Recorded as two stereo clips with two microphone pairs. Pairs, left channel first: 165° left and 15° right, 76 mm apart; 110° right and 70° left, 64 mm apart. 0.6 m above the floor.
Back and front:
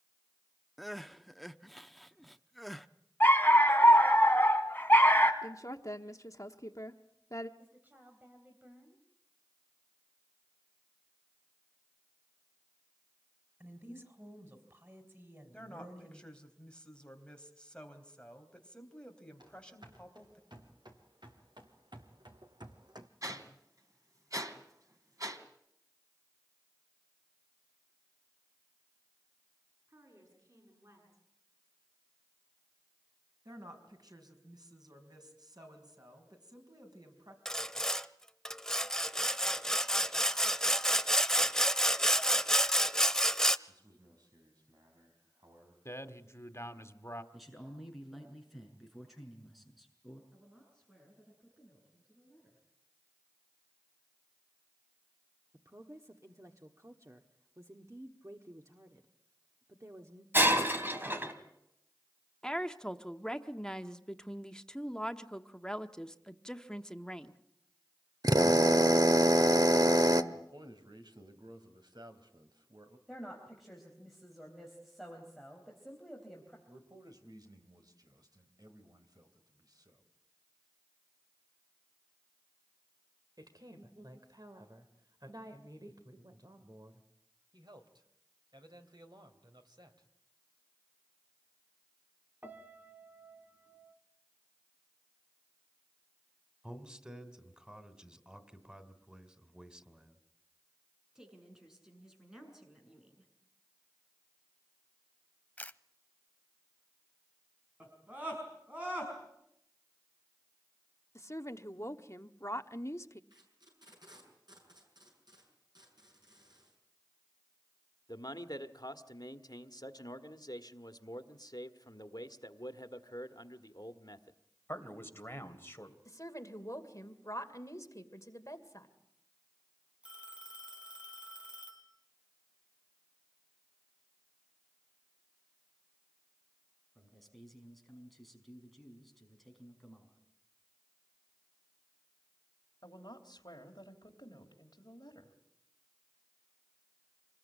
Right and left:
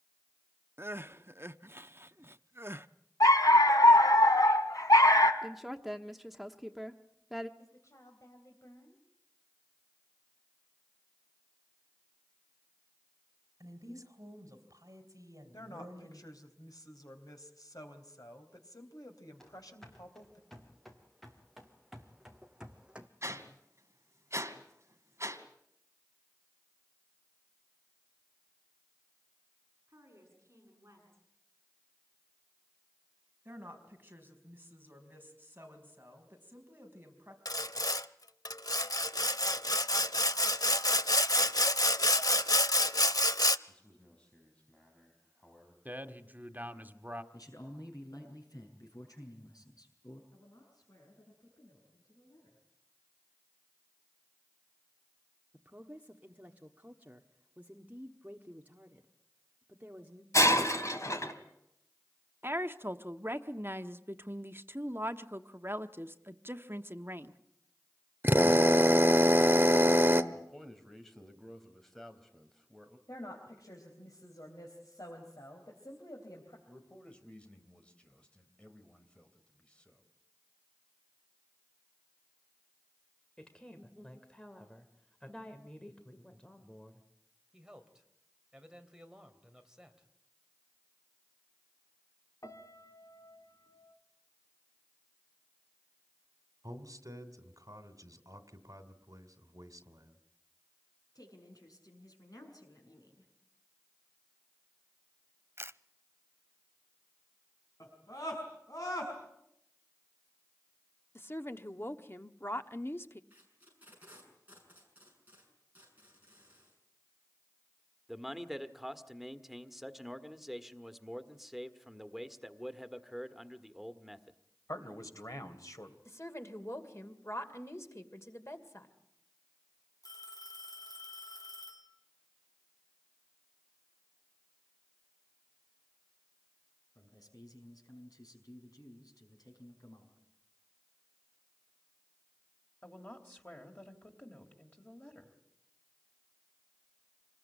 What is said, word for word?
In short then, Mistress Housekeeper, that is the child badly burned? And in these homes of piety and They're learning... not pictures of Missus or Miss So-and-so, but simply of the impression Popple... Couriers came and went. They're not pictures of Missus or Miss So-and-so, but simply of the impression... Dead, he drew down his brow. They should only be lightly fed before training lessons, or... I will not swear that I put the note into the letter. The progress of intellectual culture was indeed greatly retarded, but there was... Aristotle recognizes between these two logical correlatives a difference in rank. The point is reached in the growth of establishments where... They're not pictures of Missus or Miss So-and-so, but simply of the impression... The reporter's reasoning was just, and everyone felt it to be so. It came at length, however, and I immediately went on board. He helped, evidently alarmed and upset. Homesteads and cottages occupied the place of wasteland. Take an interest in his renouncing them, you mean? Ah! Ah! The servant who woke him brought a newspaper. The money that it cost to maintain such an organization was more than saved from the waste that would have occurred under the old method. Partner was drowned shortly. The servant who woke him brought a newspaper to the bedside. From Vespasian's coming to subdue the Jews to the taking of Gomorrah. I will not swear that I put the note into the letter.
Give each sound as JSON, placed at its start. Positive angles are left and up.
{"t": 0.8, "sound": "crying", "azimuth_deg": 75, "distance_m": 0.6}
{"t": 3.2, "sound": "a dog barking", "azimuth_deg": -130, "distance_m": 2.0}
{"t": 5.4, "sound": "a woman speaking", "azimuth_deg": 150, "distance_m": 1.1}
{"t": 7.6, "sound": "a woman speaking", "azimuth_deg": -80, "distance_m": 3.0}
{"t": 13.6, "sound": "a woman speaking", "azimuth_deg": 40, "distance_m": 4.0}
{"t": 15.5, "sound": "a woman speaking", "azimuth_deg": -120, "distance_m": 3.5}
{"t": 19.4, "sound": "running footsteps", "azimuth_deg": -30, "distance_m": 6.0}
{"t": 23.2, "sound": "a whoosh", "azimuth_deg": 25, "distance_m": 2.0}
{"t": 29.9, "sound": "a woman speaking", "azimuth_deg": 25, "distance_m": 7.0}
{"t": 33.5, "sound": "a woman speaking", "azimuth_deg": 10, "distance_m": 4.5}
{"t": 37.5, "sound": "sawing", "azimuth_deg": -110, "distance_m": 0.7}
{"t": 43.7, "sound": "a man speaking", "azimuth_deg": -40, "distance_m": 4.5}
{"t": 45.9, "sound": "a man speaking", "azimuth_deg": 120, "distance_m": 1.6}
{"t": 47.3, "sound": "a man speaking", "azimuth_deg": -105, "distance_m": 6.5}
{"t": 50.3, "sound": "a woman speaking", "azimuth_deg": -90, "distance_m": 7.5}
{"t": 55.5, "sound": "a woman speaking", "azimuth_deg": 15, "distance_m": 1.5}
{"t": 60.3, "sound": "breaking glass", "azimuth_deg": -75, "distance_m": 2.5}
{"t": 62.4, "sound": "a woman speaking", "azimuth_deg": 90, "distance_m": 1.1}
{"t": 68.2, "sound": "a drill", "azimuth_deg": 15, "distance_m": 1.2}
{"t": 70.3, "sound": "a man speaking", "azimuth_deg": -25, "distance_m": 2.5}
{"t": 73.1, "sound": "a woman speaking", "azimuth_deg": -105, "distance_m": 4.0}
{"t": 76.7, "sound": "a man speaking", "azimuth_deg": -40, "distance_m": 3.5}
{"t": 83.4, "sound": "a woman speaking", "azimuth_deg": -35, "distance_m": 2.0}
{"t": 87.5, "sound": "a man speaking", "azimuth_deg": -10, "distance_m": 2.5}
{"t": 92.4, "sound": "a piano", "azimuth_deg": -80, "distance_m": 1.9}
{"t": 96.6, "sound": "a man speaking", "azimuth_deg": 60, "distance_m": 2.5}
{"t": 101.2, "sound": "a woman speaking", "azimuth_deg": -95, "distance_m": 7.0}
{"t": 105.6, "sound": "a camera shutter", "azimuth_deg": 105, "distance_m": 0.5}
{"t": 107.8, "sound": "a scream", "azimuth_deg": -85, "distance_m": 5.0}
{"t": 111.2, "sound": "a woman speaking", "azimuth_deg": -155, "distance_m": 1.0}
{"t": 113.3, "sound": "tape being pulled", "azimuth_deg": 5, "distance_m": 7.0}
{"t": 118.1, "sound": "a man speaking", "azimuth_deg": 150, "distance_m": 1.5}
{"t": 124.7, "sound": "a man speaking", "azimuth_deg": -135, "distance_m": 2.5}
{"t": 126.0, "sound": "a woman speaking", "azimuth_deg": -150, "distance_m": 2.5}
{"t": 130.0, "sound": "a phone ringing", "azimuth_deg": -90, "distance_m": 4.0}
{"t": 136.9, "sound": "a man speaking", "azimuth_deg": -105, "distance_m": 5.0}
{"t": 142.8, "sound": "a woman speaking", "azimuth_deg": -170, "distance_m": 2.5}